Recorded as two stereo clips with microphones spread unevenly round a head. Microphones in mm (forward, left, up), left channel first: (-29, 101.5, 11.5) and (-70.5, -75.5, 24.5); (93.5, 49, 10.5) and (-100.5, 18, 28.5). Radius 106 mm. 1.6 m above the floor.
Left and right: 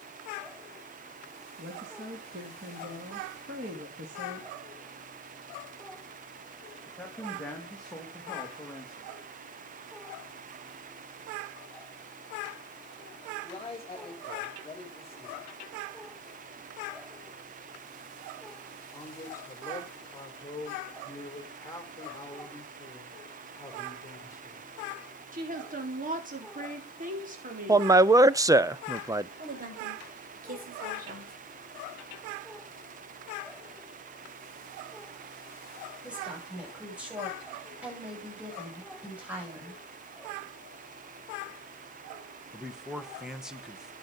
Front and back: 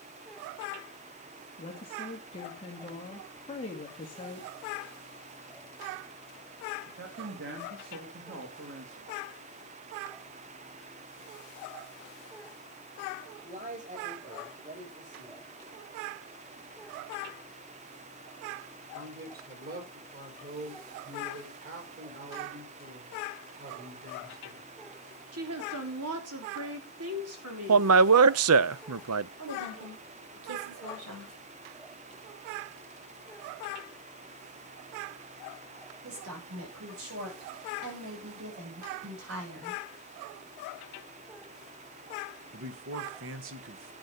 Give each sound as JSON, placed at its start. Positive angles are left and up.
{"t": 1.6, "sound": "a woman speaking", "azimuth_deg": -60, "distance_m": 2.5}
{"t": 6.9, "sound": "a man speaking", "azimuth_deg": 165, "distance_m": 3.0}
{"t": 13.4, "sound": "a man speaking", "azimuth_deg": 140, "distance_m": 7.0}
{"t": 18.9, "sound": "a man speaking", "azimuth_deg": 150, "distance_m": 5.0}
{"t": 25.3, "sound": "a woman speaking", "azimuth_deg": -145, "distance_m": 4.0}
{"t": 27.7, "sound": "a man speaking", "azimuth_deg": -175, "distance_m": 0.6}
{"t": 29.4, "sound": "a woman speaking", "azimuth_deg": -145, "distance_m": 6.5}
{"t": 36.0, "sound": "a woman speaking", "azimuth_deg": 175, "distance_m": 8.5}
{"t": 42.5, "sound": "a man speaking", "azimuth_deg": 170, "distance_m": 1.4}